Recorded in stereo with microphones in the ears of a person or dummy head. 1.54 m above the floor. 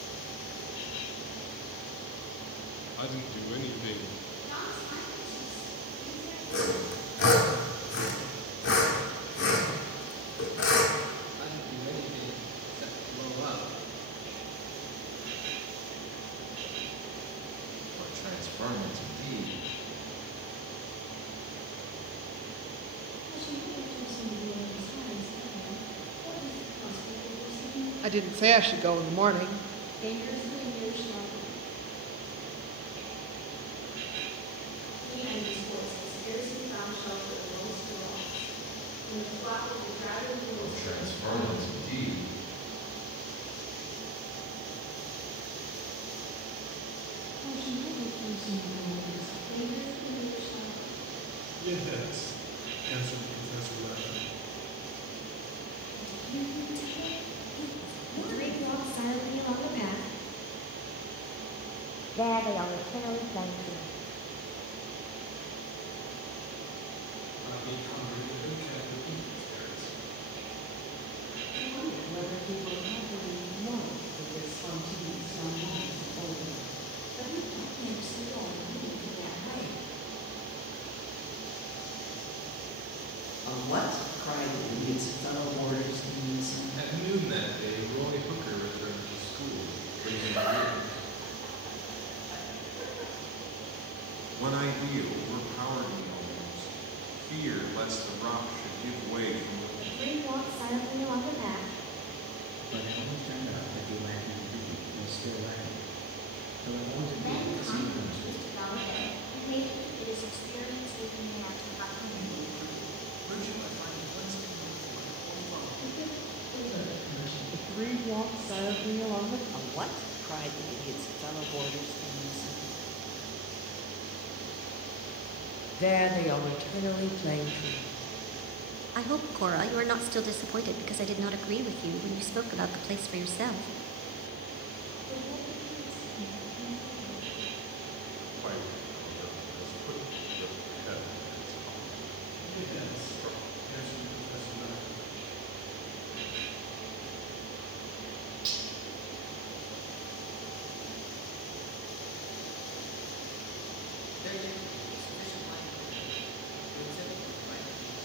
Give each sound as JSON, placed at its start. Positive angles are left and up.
{"t": 3.0, "sound": "a man speaking", "side_deg": 75, "distance_m": 0.9}
{"t": 4.5, "sound": "a woman speaking", "side_deg": 60, "distance_m": 4.5}
{"t": 6.5, "sound": "sawing", "side_deg": 70, "distance_m": 2.5}
{"t": 11.4, "sound": "a man speaking", "side_deg": -80, "distance_m": 2.5}
{"t": 18.0, "sound": "a man speaking", "side_deg": -75, "distance_m": 1.8}
{"t": 23.3, "sound": "a woman speaking", "side_deg": 30, "distance_m": 6.5}
{"t": 28.0, "sound": "a woman speaking", "side_deg": -35, "distance_m": 0.6}
{"t": 30.0, "sound": "a woman speaking", "side_deg": 10, "distance_m": 3.5}
{"t": 35.0, "sound": "a woman speaking", "side_deg": 75, "distance_m": 5.0}
{"t": 40.6, "sound": "a man speaking", "side_deg": 60, "distance_m": 6.0}
{"t": 47.4, "sound": "a woman speaking", "side_deg": -10, "distance_m": 1.6}
{"t": 49.5, "sound": "a woman speaking", "side_deg": 70, "distance_m": 4.0}
{"t": 51.5, "sound": "a man speaking", "side_deg": -65, "distance_m": 3.5}
{"t": 55.9, "sound": "a woman speaking", "side_deg": 70, "distance_m": 3.5}
{"t": 58.2, "sound": "a woman speaking", "side_deg": 55, "distance_m": 1.8}
{"t": 62.2, "sound": "a woman speaking", "side_deg": 15, "distance_m": 0.7}
{"t": 67.4, "sound": "a man speaking", "side_deg": 65, "distance_m": 4.0}
{"t": 71.5, "sound": "a woman speaking", "side_deg": 0, "distance_m": 2.5}
{"t": 77.5, "sound": "a woman speaking", "side_deg": 30, "distance_m": 3.5}
{"t": 83.5, "sound": "a woman speaking", "side_deg": 50, "distance_m": 2.5}
{"t": 86.8, "sound": "a man speaking", "side_deg": -65, "distance_m": 2.0}
{"t": 90.0, "sound": "laughter", "side_deg": -15, "distance_m": 4.5}
{"t": 94.4, "sound": "a man speaking", "side_deg": -65, "distance_m": 1.9}
{"t": 99.8, "sound": "a woman speaking", "side_deg": -25, "distance_m": 1.8}
{"t": 102.6, "sound": "a man speaking", "side_deg": -60, "distance_m": 1.7}
{"t": 107.2, "sound": "a woman speaking", "side_deg": 80, "distance_m": 3.0}
{"t": 110.0, "sound": "a woman speaking", "side_deg": 25, "distance_m": 2.5}
{"t": 112.0, "sound": "a man speaking", "side_deg": -85, "distance_m": 2.5}
{"t": 115.8, "sound": "a woman speaking", "side_deg": 50, "distance_m": 5.5}
{"t": 117.5, "sound": "a woman speaking", "side_deg": -5, "distance_m": 0.9}
{"t": 119.5, "sound": "a woman speaking", "side_deg": 0, "distance_m": 1.4}
{"t": 125.8, "sound": "a woman speaking", "side_deg": 45, "distance_m": 1.0}
{"t": 128.9, "sound": "a woman speaking", "side_deg": -55, "distance_m": 0.8}
{"t": 135.1, "sound": "a woman speaking", "side_deg": -25, "distance_m": 1.8}
{"t": 138.4, "sound": "a man speaking", "side_deg": -90, "distance_m": 2.0}
{"t": 142.4, "sound": "a man speaking", "side_deg": 75, "distance_m": 6.0}
{"t": 148.4, "sound": "cutlery clinking", "side_deg": -25, "distance_m": 2.0}
{"t": 154.2, "sound": "a man speaking", "side_deg": 75, "distance_m": 2.0}